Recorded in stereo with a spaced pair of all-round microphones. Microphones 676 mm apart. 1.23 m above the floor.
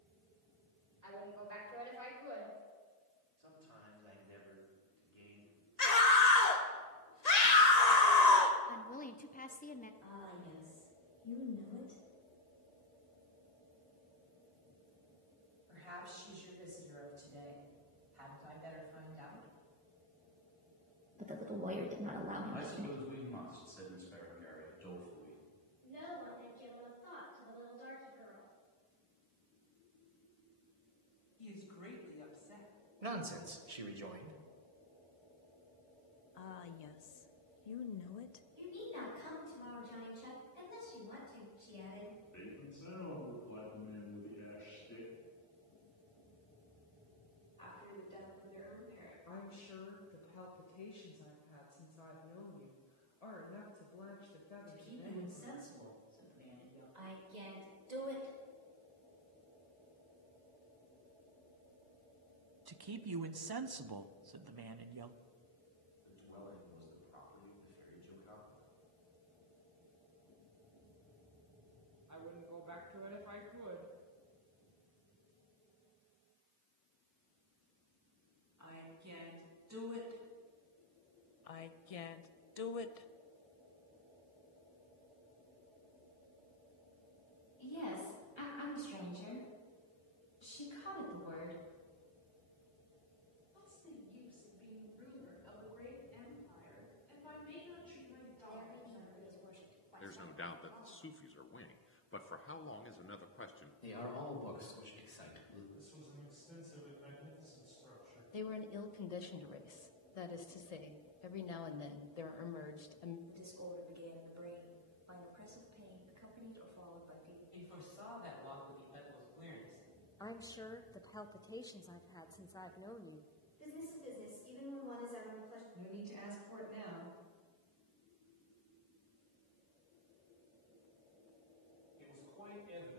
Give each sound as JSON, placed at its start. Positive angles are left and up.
{"t": 1.0, "sound": "a woman speaking", "side_deg": -75, "distance_m": 3.5}
{"t": 3.4, "sound": "a man speaking", "side_deg": -65, "distance_m": 3.5}
{"t": 5.8, "sound": "a scream", "side_deg": 70, "distance_m": 1.5}
{"t": 8.7, "sound": "a woman speaking", "side_deg": 15, "distance_m": 0.6}
{"t": 10.0, "sound": "a woman speaking", "side_deg": 40, "distance_m": 5.5}
{"t": 15.7, "sound": "a woman speaking", "side_deg": -50, "distance_m": 3.5}
{"t": 21.2, "sound": "a woman speaking", "side_deg": -10, "distance_m": 0.8}
{"t": 22.5, "sound": "a man speaking", "side_deg": 5, "distance_m": 5.0}
{"t": 25.8, "sound": "a woman speaking", "side_deg": 80, "distance_m": 5.5}
{"t": 31.4, "sound": "a woman speaking", "side_deg": 50, "distance_m": 2.5}
{"t": 33.0, "sound": "a man speaking", "side_deg": -60, "distance_m": 1.2}
{"t": 36.4, "sound": "a woman speaking", "side_deg": 70, "distance_m": 0.6}
{"t": 38.5, "sound": "a woman speaking", "side_deg": 60, "distance_m": 5.5}
{"t": 42.3, "sound": "a man speaking", "side_deg": 25, "distance_m": 2.5}
{"t": 47.6, "sound": "a woman speaking", "side_deg": 10, "distance_m": 6.0}
{"t": 49.3, "sound": "a woman speaking", "side_deg": 65, "distance_m": 1.4}
{"t": 54.7, "sound": "a man speaking", "side_deg": 60, "distance_m": 4.0}
{"t": 57.0, "sound": "a woman speaking", "side_deg": -80, "distance_m": 2.5}
{"t": 62.7, "sound": "a man speaking", "side_deg": -40, "distance_m": 0.5}
{"t": 66.0, "sound": "a man speaking", "side_deg": 50, "distance_m": 2.5}
{"t": 72.1, "sound": "a woman speaking", "side_deg": -25, "distance_m": 0.7}
{"t": 78.6, "sound": "a woman speaking", "side_deg": -25, "distance_m": 2.5}
{"t": 81.5, "sound": "a woman speaking", "side_deg": 60, "distance_m": 0.7}
{"t": 87.6, "sound": "a woman speaking", "side_deg": 40, "distance_m": 2.0}
{"t": 93.5, "sound": "a woman speaking", "side_deg": 0, "distance_m": 5.0}
{"t": 98.5, "sound": "a woman speaking", "side_deg": 40, "distance_m": 2.5}
{"t": 100.0, "sound": "a man speaking", "side_deg": 20, "distance_m": 0.6}
{"t": 103.8, "sound": "a man speaking", "side_deg": 65, "distance_m": 1.9}
{"t": 105.7, "sound": "a man speaking", "side_deg": 5, "distance_m": 4.5}
{"t": 108.3, "sound": "a woman speaking", "side_deg": 65, "distance_m": 0.9}
{"t": 113.3, "sound": "a woman speaking", "side_deg": -25, "distance_m": 2.0}
{"t": 117.5, "sound": "a man speaking", "side_deg": 50, "distance_m": 3.5}
{"t": 120.2, "sound": "a woman speaking", "side_deg": 5, "distance_m": 0.6}
{"t": 123.6, "sound": "a woman speaking", "side_deg": 10, "distance_m": 5.5}
{"t": 125.7, "sound": "a woman speaking", "side_deg": -30, "distance_m": 3.0}
{"t": 132.0, "sound": "a man speaking", "side_deg": 50, "distance_m": 5.0}